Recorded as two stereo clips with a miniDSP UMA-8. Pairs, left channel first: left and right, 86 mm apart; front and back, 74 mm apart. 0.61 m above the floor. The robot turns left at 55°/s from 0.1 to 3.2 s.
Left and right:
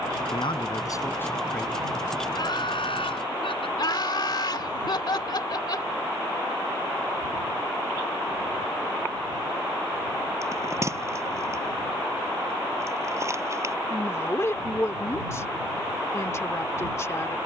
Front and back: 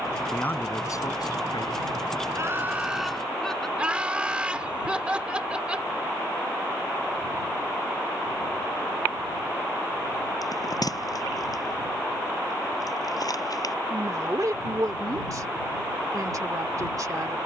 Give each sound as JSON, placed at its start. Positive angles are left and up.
{"t": 0.3, "sound": "a man speaking", "azimuth_deg": 75}
{"t": 2.3, "sound": "laughter", "azimuth_deg": 130}
{"t": 3.8, "sound": "laughter", "azimuth_deg": 105}
{"t": 10.4, "sound": "a bell", "azimuth_deg": -35}
{"t": 13.9, "sound": "a woman speaking", "azimuth_deg": 145}